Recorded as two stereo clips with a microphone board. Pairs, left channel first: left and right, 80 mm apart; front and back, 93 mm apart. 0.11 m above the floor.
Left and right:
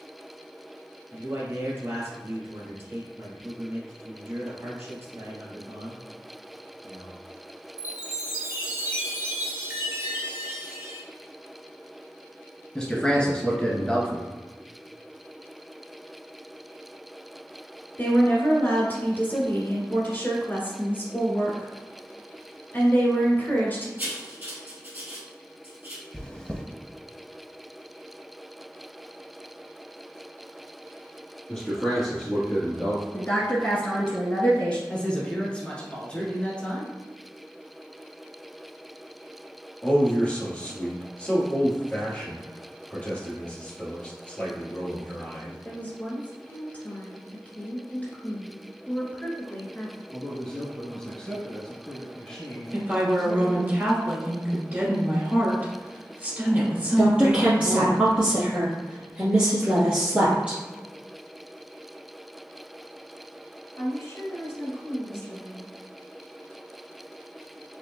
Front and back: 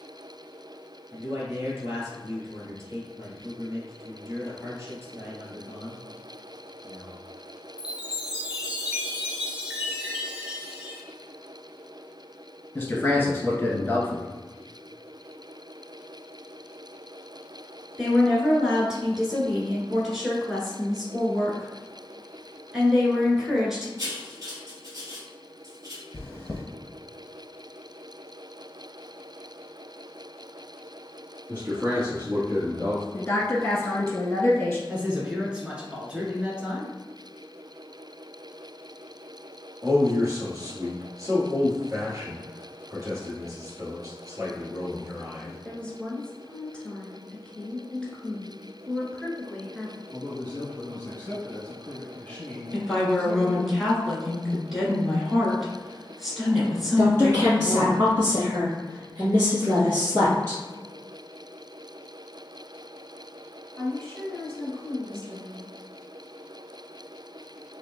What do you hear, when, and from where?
1.1 s a man speaking: 135° right, 1.7 m
7.8 s a chime: 110° right, 1.0 m
12.8 s a man speaking: 30° left, 1.2 m
18.0 s a woman speaking: 105° left, 1.5 m
24.0 s writing: 145° right, 1.8 m
26.1 s chewing: 30° left, 1.0 m
31.5 s a man speaking: 165° left, 2.0 m
33.1 s a woman speaking: 30° left, 1.3 m
34.9 s a man speaking: 130° left, 1.2 m
39.8 s a man speaking: 155° left, 1.9 m
45.6 s a woman speaking: 60° left, 1.1 m
50.1 s a man speaking: 25° left, 1.5 m
52.7 s a woman speaking: 95° right, 1.8 m
57.0 s a woman speaking: 155° right, 1.9 m
63.8 s a woman speaking: 70° left, 1.5 m